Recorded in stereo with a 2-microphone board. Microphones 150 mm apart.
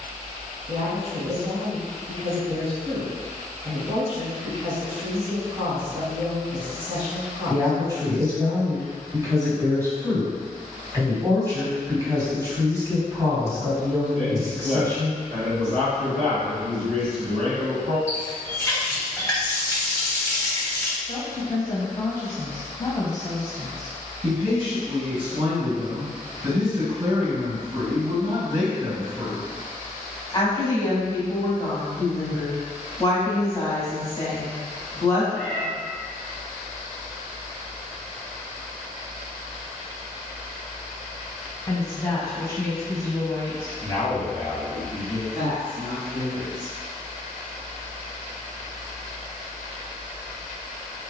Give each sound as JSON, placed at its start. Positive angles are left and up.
{"t": 0.7, "sound": "a woman speaking", "side_deg": -45, "distance_m": 1.7}
{"t": 7.5, "sound": "a woman speaking", "side_deg": -25, "distance_m": 1.1}
{"t": 14.2, "sound": "a man speaking", "side_deg": -45, "distance_m": 1.5}
{"t": 18.1, "sound": "a running tap", "side_deg": 20, "distance_m": 0.7}
{"t": 21.0, "sound": "a woman speaking", "side_deg": 25, "distance_m": 1.0}
{"t": 24.2, "sound": "a man speaking", "side_deg": -40, "distance_m": 1.8}
{"t": 30.3, "sound": "a woman speaking", "side_deg": 30, "distance_m": 1.6}
{"t": 35.3, "sound": "a cat meowing", "side_deg": -70, "distance_m": 1.2}
{"t": 41.7, "sound": "a woman speaking", "side_deg": 25, "distance_m": 1.0}
{"t": 43.8, "sound": "a man speaking", "side_deg": 30, "distance_m": 1.5}
{"t": 45.3, "sound": "a woman speaking", "side_deg": 35, "distance_m": 1.6}